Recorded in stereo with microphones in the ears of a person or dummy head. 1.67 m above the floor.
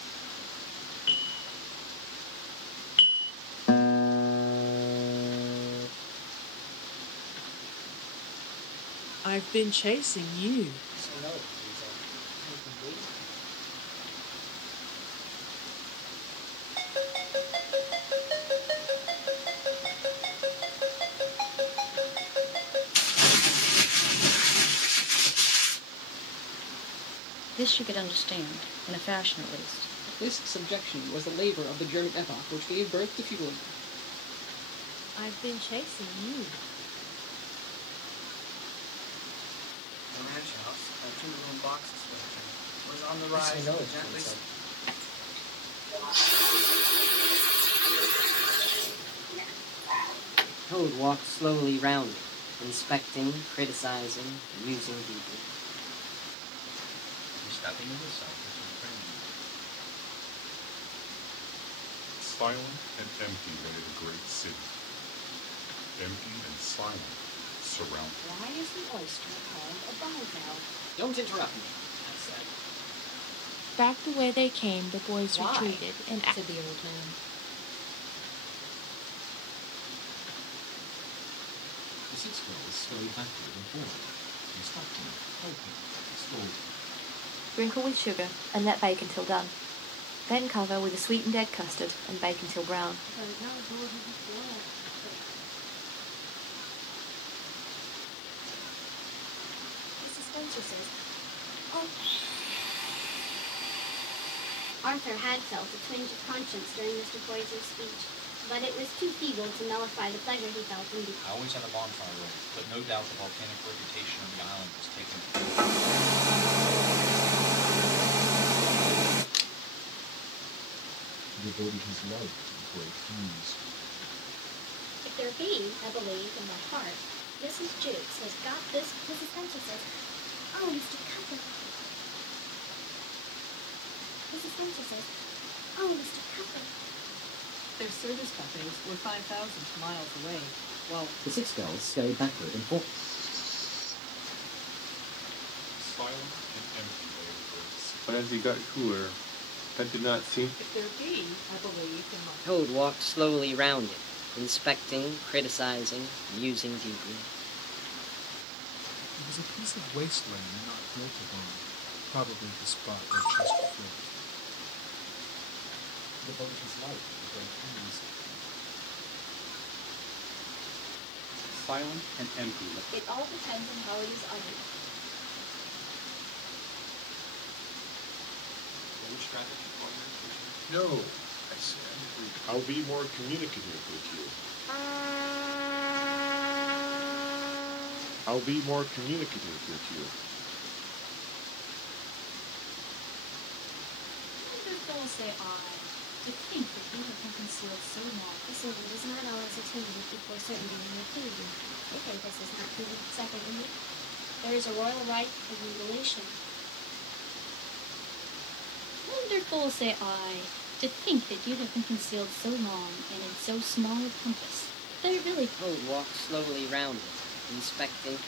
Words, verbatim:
I've been chasing you. So no, This you could understand, in a fashion at least. This subjection was the labor of the German epoch which gave birth to feudalism. I've been chasing you. The ranch house, a two-room box expansion, was on the rise of gently... Toad walked slowly round it, inspecting, criticizing, amusing people. Stepping into the sun silent and empty made it a great city. Empty and silent, surrounded. Why is the oyster called a bivalve? Don't interrupt me, I said. Back the way they came, the boys Why? retreated and said the old man. The six girls slowed backward and forward. You stopped him, helped him, slowly. Sprinkle with sugar and let bake until done. Then cover with a sweetened egg custard and bake until brown. Missus Spencer says, oh. Arthur had felt a twinge of conscience during Mister Poyser's speech, but it was too feeble to nullify the pleasure he felt in the... I always had a bonfire ready, but no doubt the volcanic reputation of the island was taken. Devoted his love to the great bees. If there be, I believe, in my heart, Missus Jukes has got this. Missus Spencer says, oh, Mister Cuthbert. Missus Spencer says, oh, Mister Cuthbert. Their service cafes were five thousand miles away, while the six girls scurried backward and forth. Silent and empty they were. But as he got cooler, that did not seem... If there be, I believe, in my... Toad walked slowly round it, inspecting, criticizing, musing deeply. It was a piece of wasteland not built upon, probably the spot where Chester lived. Devoted his life to the great trees. Silent and empty. It all depends on how it is uttered. No, I said. I'll be more communicative with you. I'll be more communicative with you. Why does Bill say I? To think that you have been concealed so long. The silver does not always attend to equal certainty in your opinion. I think this is not proven. Secondly, there is a royal right of mutilation. Wonderful, say I, to think that you have been concealed so long and in so small a compass. They really... Toad walked slowly round it, inspecting,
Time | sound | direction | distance
1.1 | a bell | 5° right (ahead or behind) | 1.1 m
3.7 | a guitar | 75° left (ahead or behind) | 0.5 m
9.2 | a woman speaking | 40° left (ahead or behind) | 0.6 m
10.9 | a man speaking | centre (ahead or behind) | 2.5 m
16.8 | a ringtone | 25° right (ahead or behind) | 1.6 m
22.9 | crumpling | 75° left (ahead or behind) | 1.4 m
27.6 | a woman speaking | 10° left (ahead or behind) | 0.7 m
30.2 | a man speaking | 25° left (ahead or behind) | 0.7 m
35.2 | a woman speaking | 30° left (ahead or behind) | 0.5 m
40.1 | a man speaking | 90° left | 2.5 m
43.3 | a man speaking | 65° left (ahead or behind) | 1.8 m
44.9 | a running tap | 30° right (ahead or behind) | 2.5 m
50.7 | a man speaking | 10° left (ahead or behind) | 0.9 m
57.3 | a man speaking | 5° right (ahead or behind) | 3.5 m
62.2 | a man speaking | 45° left (ahead or behind) | 1.2 m
68.2 | a woman speaking | centre (ahead or behind) | 2 m
71.0 | a man speaking | 30° left (ahead or behind) | 1.9 m
73.8 | a woman speaking | 30° left (ahead or behind) | 0.5 m
75.3 | a woman speaking | 25° left (ahead or behind) | 1.8 m
82.1 | a man speaking | centre (ahead or behind) | 3.5 m
87.6 | a woman speaking | 5° right (ahead or behind) | 0.8 m
93.1 | a woman speaking | 25° right (ahead or behind) | 3 m
100.0 | a woman speaking | 60° left (ahead or behind) | 2.5 m
101.9 | a blender | 5° right (ahead or behind) | 1.6 m
104.8 | a woman speaking | 5° right (ahead or behind) | 2.0 m
111.2 | a man speaking | 10° right (ahead or behind) | 3.5 m
115.3 | a hair dryer | 10° right (ahead or behind) | 0.6 m
119.3 | a camera shutter | 60° left (ahead or behind) | 0.5 m
121.4 | a man speaking | 15° right (ahead or behind) | 2 m
125.0 | a woman speaking | 40° right (ahead or behind) | 1.7 m
129.1 | a woman speaking | 5° left (ahead or behind) | 3.5 m
134.3 | a woman speaking | 65° left (ahead or behind) | 1.8 m
137.8 | a woman speaking | 10° left (ahead or behind) | 4 m
141.2 | a man speaking | 15° right (ahead or behind) | 0.8 m
142.9 | a rattle | 5° right (ahead or behind) | 3.5 m
145.8 | a man speaking | 35° left (ahead or behind) | 2.5 m
148.1 | a man speaking | 20° left (ahead or behind) | 0.8 m
150.6 | a woman speaking | 80° left | 1.3 m
152.4 | a man speaking | 5° right (ahead or behind) | 0.5 m
159.2 | a man speaking | 45° left (ahead or behind) | 0.9 m
163.1 | a ringtone | 25° left (ahead or behind) | 0.7 m
166.2 | a man speaking | 10° left (ahead or behind) | 3 m
171.5 | a man speaking | 10° right (ahead or behind) | 1.1 m
172.9 | a woman speaking | 10° right (ahead or behind) | 3 m
179.0 | a man speaking | 85° left | 2.5 m
180.7 | a man speaking | 75° left (ahead or behind) | 1.5 m
182.5 | a man speaking | 5° left (ahead or behind) | 1.4 m
184.7 | a trumpet | 15° left (ahead or behind) | 0.8 m
188.3 | a man speaking | centre (ahead or behind) | 0.6 m
194.4 | a woman speaking | 70° left (ahead or behind) | 1.7 m
198.5 | a woman speaking | 45° left (ahead or behind) | 1.3 m
203.1 | a woman speaking | 30° left (ahead or behind) | 3 m
209.1 | a woman speaking | 40° right (ahead or behind) | 0.8 m
215.6 | a man speaking | centre (ahead or behind) | 0.9 m